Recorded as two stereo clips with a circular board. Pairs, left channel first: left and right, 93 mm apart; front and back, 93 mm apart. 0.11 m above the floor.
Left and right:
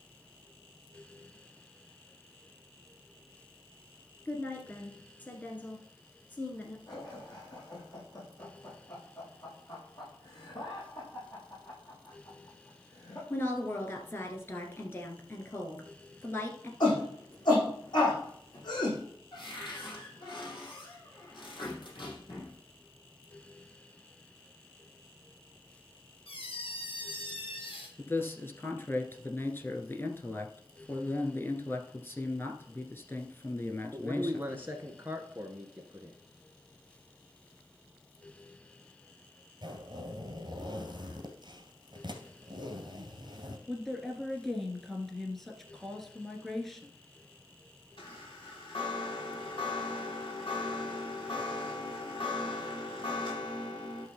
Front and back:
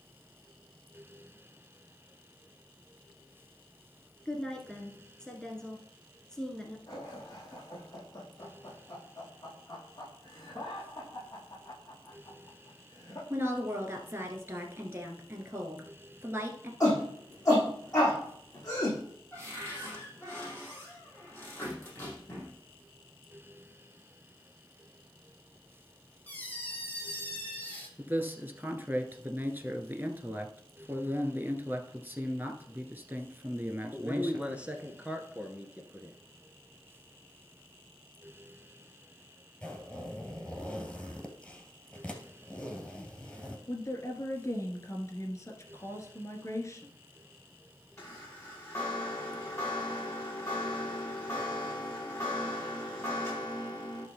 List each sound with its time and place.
4.2 s a woman speaking: 65° left, 1.4 m
6.9 s laughter: 45° left, 5 m
13.3 s a woman speaking: 135° left, 1.4 m
16.8 s a shout: 50° left, 6.5 m
19.3 s a cupboard door: 60° left, 4.5 m
26.3 s a squeak: 70° left, 4 m
28.0 s a man speaking: 130° left, 1.2 m
33.9 s a man speaking: 120° right, 1.2 m
39.6 s a zipper: 80° right, 1.9 m
43.7 s a woman speaking: 5° left, 1.8 m
48.0 s a chime: 60° left, 4.5 m